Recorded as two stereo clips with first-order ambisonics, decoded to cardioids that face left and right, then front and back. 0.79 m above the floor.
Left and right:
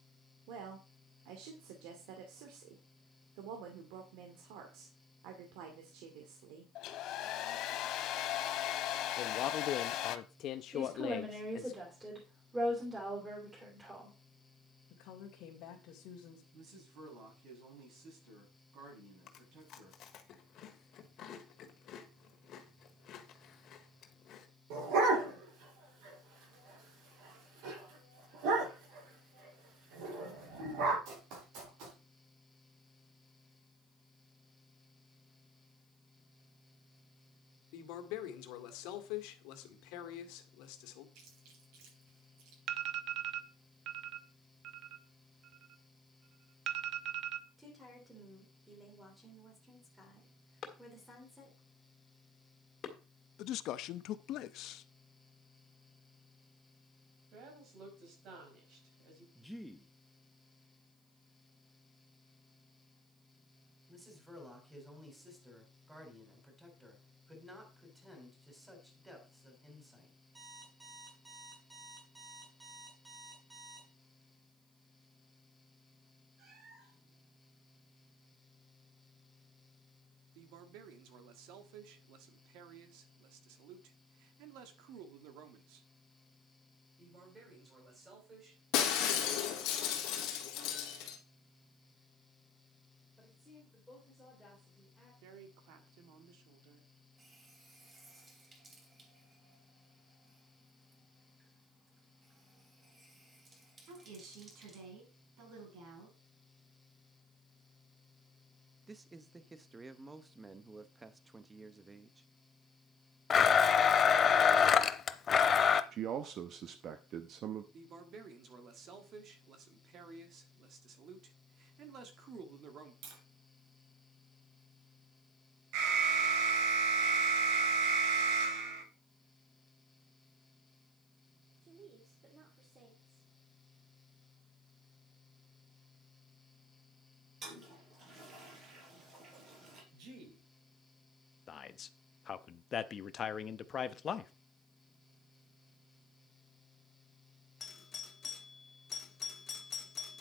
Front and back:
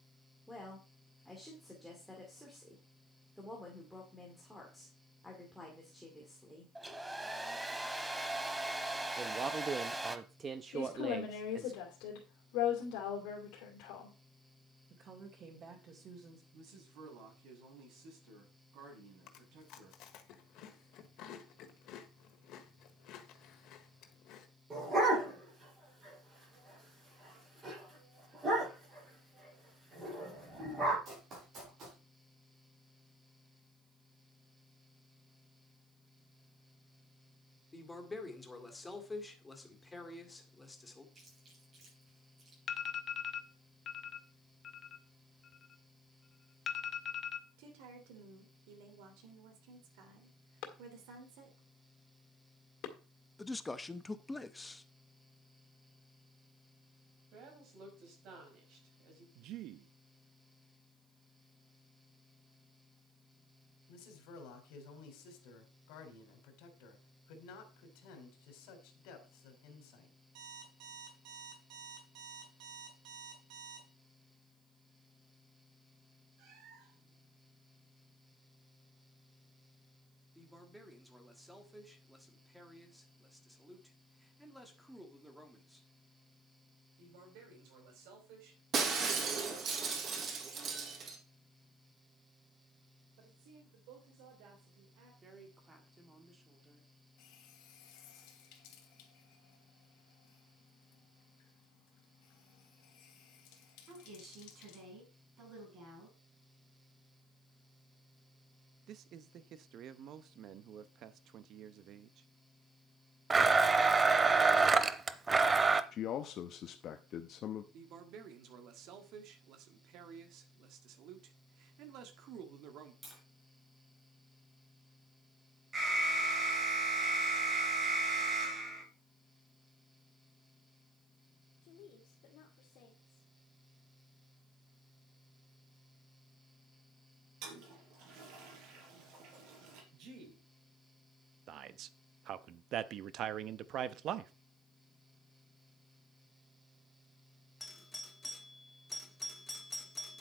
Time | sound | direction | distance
0.5 | a woman speaking | 90° right | 2.0 m
6.8 | a hair dryer | 100° left | 0.8 m
9.2 | a man speaking | 115° left | 0.5 m
10.7 | a woman speaking | 10° right | 3 m
14.9 | a woman speaking | 130° left | 3 m
16.5 | a man speaking | 135° right | 7 m
19.3 | chewing | 40° left | 1.3 m
24.7 | a dog barking | 110° right | 7 m
31.1 | running footsteps | 120° right | 6 m
37.7 | a man speaking | 80° left | 1.8 m
41.1 | chewing | 115° right | 8 m
42.7 | an alarm | 55° right | 0.9 m
47.6 | a woman speaking | 175° right | 3 m
50.6 | a clap | 30° left | 1.8 m
53.4 | a man speaking | 80° left | 0.6 m
57.3 | a woman speaking | 135° right | 5.5 m
59.4 | a man speaking | straight behind | 0.5 m
63.9 | a man speaking | 5° right | 3.5 m
70.3 | an alarm clock | 165° right | 4.5 m
76.4 | a cat meowing | 145° right | 5 m
80.3 | a man speaking | 95° right | 1.8 m
87.0 | a man speaking | 165° right | 5.5 m
88.7 | breaking glass | 120° left | 2.5 m
93.2 | a woman speaking | straight behind | 3 m
95.2 | a woman speaking | 105° right | 1.9 m
97.2 | a running tap | 20° right | 3 m
103.9 | a woman speaking | 125° right | 7 m
108.9 | a man speaking | 160° right | 0.6 m
113.3 | a blender | 120° left | 0.6 m
115.9 | a man speaking | 45° right | 0.6 m
117.7 | a man speaking | 145° right | 1.6 m
123.0 | tapping | 100° right | 4.5 m
125.7 | an alarm | 105° right | 2.5 m
131.6 | a woman speaking | 30° right | 2.5 m
137.4 | a toilet flushing | 150° right | 5 m
139.9 | a man speaking | 130° right | 3 m
141.5 | a man speaking | 145° left | 0.6 m
147.6 | a doorbell | 70° left | 1.0 m